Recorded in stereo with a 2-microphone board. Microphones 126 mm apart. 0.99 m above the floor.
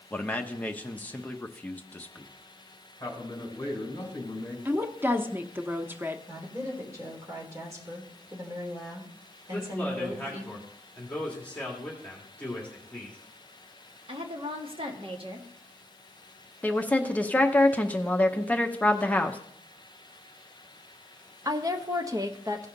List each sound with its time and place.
0.1 s a man speaking: 10° left (ahead or behind), 1.0 m
3.0 s a man speaking: 25° left (ahead or behind), 3.5 m
4.7 s a woman speaking: 15° right (ahead or behind), 0.9 m
6.3 s a woman speaking: 25° right (ahead or behind), 3.5 m
9.5 s a man speaking: 10° left (ahead or behind), 2.5 m
14.1 s a woman speaking: 45° right (ahead or behind), 1.7 m
16.6 s a woman speaking: 10° left (ahead or behind), 0.9 m
21.4 s a woman speaking: 25° right (ahead or behind), 0.9 m